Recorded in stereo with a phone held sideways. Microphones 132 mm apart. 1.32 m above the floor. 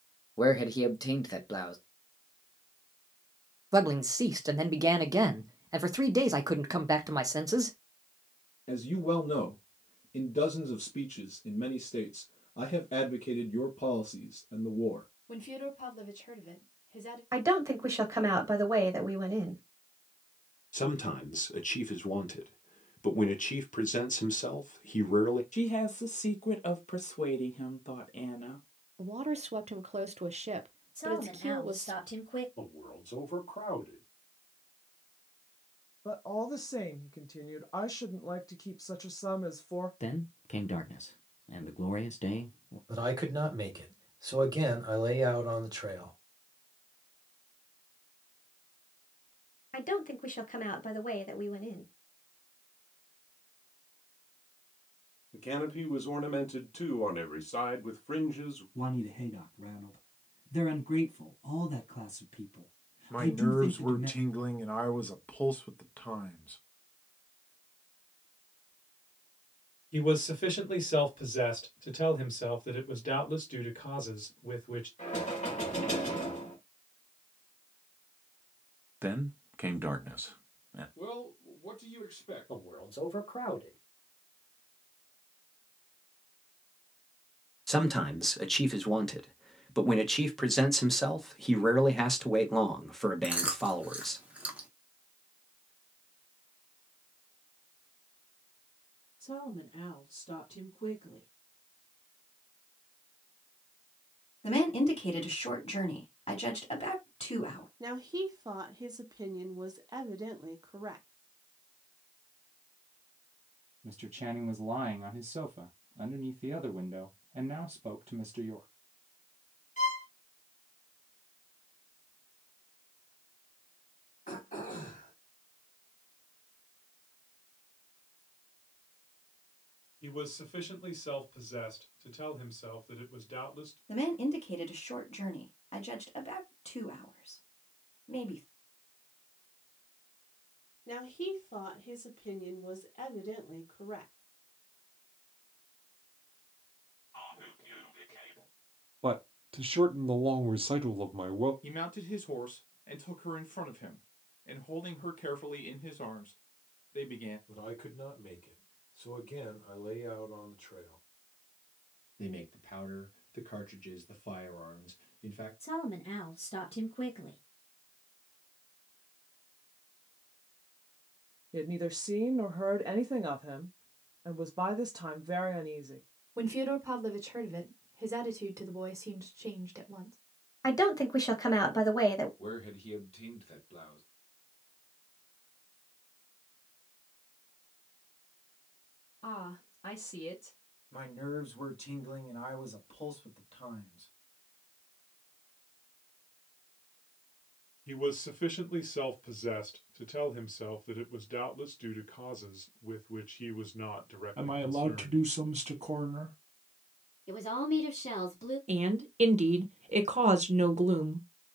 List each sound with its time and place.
0.4 s a man speaking: 30° left (ahead or behind), 0.9 m
3.7 s a man speaking: 25° right (ahead or behind), 0.8 m
8.7 s a man speaking: 65° left (ahead or behind), 1.2 m
15.3 s a woman speaking: 75° left (ahead or behind), 1.7 m
17.3 s a woman speaking: 25° right (ahead or behind), 1.4 m
20.7 s a man speaking: 75° left (ahead or behind), 1.0 m
25.5 s a woman speaking: 65° left (ahead or behind), 1.2 m
29.0 s a woman speaking: 55° right (ahead or behind), 0.6 m
30.9 s a woman speaking: 70° left (ahead or behind), 2 m
32.6 s a man speaking: 70° left (ahead or behind), 2.5 m
36.0 s a woman speaking: 25° left (ahead or behind), 0.6 m
40.0 s a man speaking: 65° left (ahead or behind), 0.5 m
42.9 s a man speaking: 30° right (ahead or behind), 1.3 m
49.7 s a woman speaking: 90° left, 0.9 m
55.3 s a man speaking: 60° left (ahead or behind), 1.3 m
58.8 s a man speaking: 65° left (ahead or behind), 3 m
63.1 s a man speaking: 15° left (ahead or behind), 0.8 m
69.9 s a man speaking: 85° left, 2.5 m
75.0 s knocking: 65° left (ahead or behind), 2 m
79.0 s a man speaking: 15° right (ahead or behind), 0.8 m
81.0 s a man speaking: 60° left (ahead or behind), 1.6 m
82.5 s a man speaking: 45° left (ahead or behind), 1.6 m
87.7 s a man speaking: centre (ahead or behind), 0.9 m
93.2 s chewing: 10° right (ahead or behind), 1.1 m
99.2 s a woman speaking: 50° left (ahead or behind), 2.5 m
104.4 s a woman speaking: 55° left (ahead or behind), 2.5 m
107.8 s a woman speaking: 30° right (ahead or behind), 0.9 m
113.8 s a man speaking: 50° right (ahead or behind), 1.0 m
119.8 s a violin: 70° left (ahead or behind), 1.3 m
124.3 s throat clearing: 75° left (ahead or behind), 2.5 m
130.0 s a man speaking: 60° left (ahead or behind), 2.5 m
133.9 s a woman speaking: 55° left (ahead or behind), 1.6 m
140.9 s a woman speaking: 75° left (ahead or behind), 1.9 m
147.1 s whispering: 30° left (ahead or behind), 1.2 m
149.0 s a man speaking: 45° right (ahead or behind), 0.7 m
151.6 s a man speaking: 85° left, 1.1 m
157.5 s a man speaking: 75° left (ahead or behind), 2.0 m
162.2 s a man speaking: 85° left, 1.8 m
165.6 s a woman speaking: 50° left (ahead or behind), 1.0 m
171.5 s a woman speaking: 30° right (ahead or behind), 0.5 m
176.4 s a woman speaking: 25° right (ahead or behind), 1.3 m
180.6 s a woman speaking: 30° left (ahead or behind), 1.0 m
182.4 s a man speaking: 50° left (ahead or behind), 1.8 m
189.2 s a woman speaking: 50° left (ahead or behind), 1.5 m
190.9 s a man speaking: 55° left (ahead or behind), 1.9 m
197.9 s a man speaking: 85° left, 1.2 m
204.4 s a man speaking: 55° right (ahead or behind), 1.2 m
207.3 s a woman speaking: 65° left (ahead or behind), 2.5 m
208.7 s a woman speaking: 60° right (ahead or behind), 0.8 m